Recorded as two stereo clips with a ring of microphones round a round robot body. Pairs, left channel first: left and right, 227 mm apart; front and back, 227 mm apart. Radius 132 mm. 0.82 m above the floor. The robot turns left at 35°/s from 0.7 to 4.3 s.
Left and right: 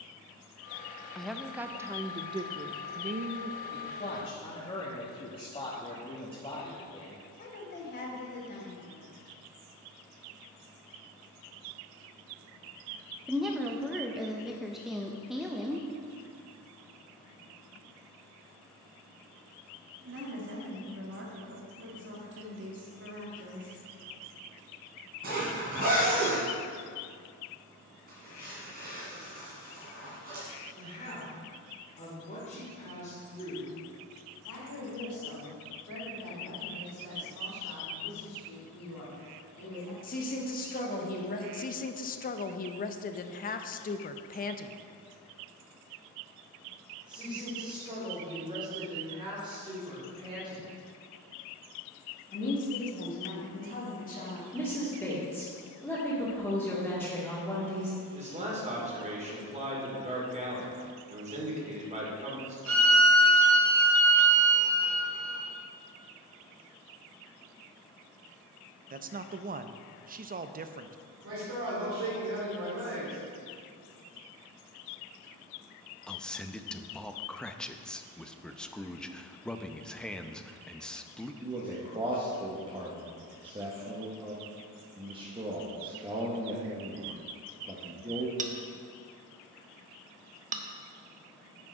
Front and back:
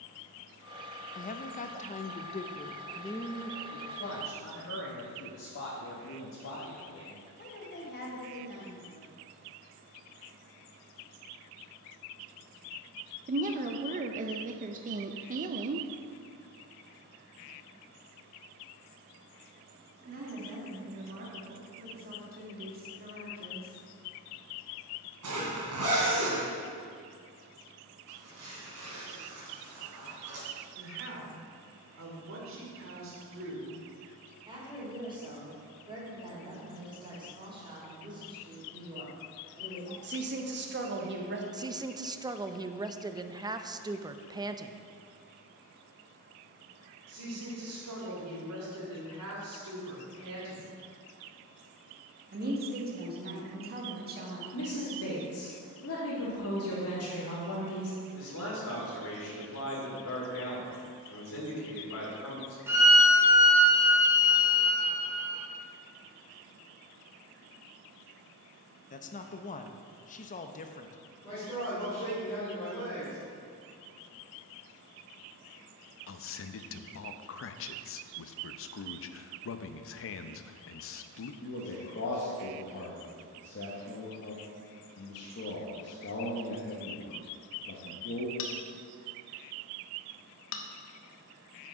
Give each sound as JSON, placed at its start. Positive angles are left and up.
{"t": 1.1, "sound": "a woman speaking", "azimuth_deg": 5, "distance_m": 0.5}
{"t": 3.7, "sound": "a man speaking", "azimuth_deg": 45, "distance_m": 1.2}
{"t": 7.4, "sound": "a woman speaking", "azimuth_deg": 45, "distance_m": 2.5}
{"t": 13.3, "sound": "a woman speaking", "azimuth_deg": -175, "distance_m": 0.5}
{"t": 20.0, "sound": "a woman speaking", "azimuth_deg": -130, "distance_m": 1.9}
{"t": 25.2, "sound": "a zipper", "azimuth_deg": -145, "distance_m": 2.5}
{"t": 30.8, "sound": "a woman speaking", "azimuth_deg": 150, "distance_m": 2.5}
{"t": 34.5, "sound": "a woman speaking", "azimuth_deg": 110, "distance_m": 3.5}
{"t": 40.0, "sound": "a woman speaking", "azimuth_deg": 145, "distance_m": 1.2}
{"t": 41.5, "sound": "a woman speaking", "azimuth_deg": 115, "distance_m": 0.5}
{"t": 47.1, "sound": "a woman speaking", "azimuth_deg": -160, "distance_m": 3.0}
{"t": 52.3, "sound": "a woman speaking", "azimuth_deg": 140, "distance_m": 1.8}
{"t": 54.5, "sound": "a woman speaking", "azimuth_deg": 5, "distance_m": 1.9}
{"t": 58.1, "sound": "a man speaking", "azimuth_deg": -30, "distance_m": 2.5}
{"t": 62.7, "sound": "a violin", "azimuth_deg": -100, "distance_m": 1.6}
{"t": 68.9, "sound": "a man speaking", "azimuth_deg": -45, "distance_m": 0.6}
{"t": 71.2, "sound": "a man speaking", "azimuth_deg": -65, "distance_m": 3.0}
{"t": 76.1, "sound": "a man speaking", "azimuth_deg": 5, "distance_m": 0.6}
{"t": 81.4, "sound": "a man speaking", "azimuth_deg": -25, "distance_m": 1.2}
{"t": 88.4, "sound": "a bell", "azimuth_deg": -35, "distance_m": 0.8}